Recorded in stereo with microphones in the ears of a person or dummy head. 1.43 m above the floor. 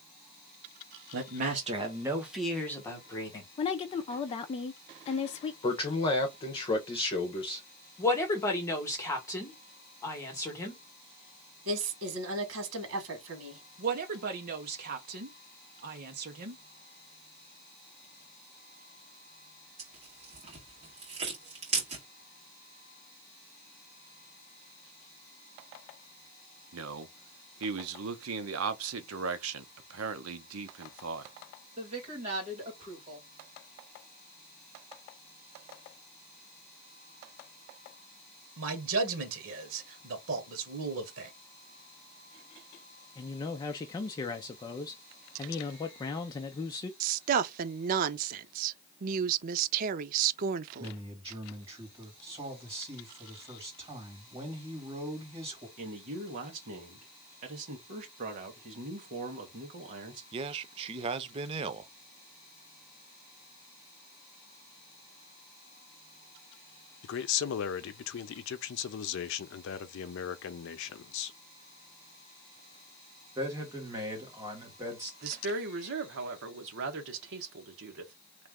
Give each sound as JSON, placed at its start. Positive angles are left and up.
{"t": 1.1, "sound": "a man speaking", "side_deg": -65, "distance_m": 1.2}
{"t": 3.6, "sound": "a woman speaking", "side_deg": 30, "distance_m": 0.5}
{"t": 5.6, "sound": "a man speaking", "side_deg": 30, "distance_m": 1.3}
{"t": 8.0, "sound": "a woman speaking", "side_deg": 15, "distance_m": 1.7}
{"t": 11.7, "sound": "a woman speaking", "side_deg": -85, "distance_m": 2.0}
{"t": 13.8, "sound": "a woman speaking", "side_deg": -55, "distance_m": 1.1}
{"t": 19.8, "sound": "tearing paper", "side_deg": -35, "distance_m": 2.0}
{"t": 26.7, "sound": "a man speaking", "side_deg": -85, "distance_m": 0.7}
{"t": 31.8, "sound": "a woman speaking", "side_deg": -40, "distance_m": 2.5}
{"t": 38.6, "sound": "a man speaking", "side_deg": -70, "distance_m": 1.1}
{"t": 43.1, "sound": "a man speaking", "side_deg": 25, "distance_m": 0.5}
{"t": 47.0, "sound": "a woman speaking", "side_deg": -50, "distance_m": 0.5}
{"t": 50.8, "sound": "a man speaking", "side_deg": -35, "distance_m": 2.5}
{"t": 55.8, "sound": "a man speaking", "side_deg": -50, "distance_m": 1.3}
{"t": 60.3, "sound": "a man speaking", "side_deg": -30, "distance_m": 0.6}
{"t": 67.0, "sound": "a man speaking", "side_deg": 70, "distance_m": 0.6}
{"t": 73.3, "sound": "a man speaking", "side_deg": -20, "distance_m": 2.0}
{"t": 75.2, "sound": "a woman speaking", "side_deg": -70, "distance_m": 1.1}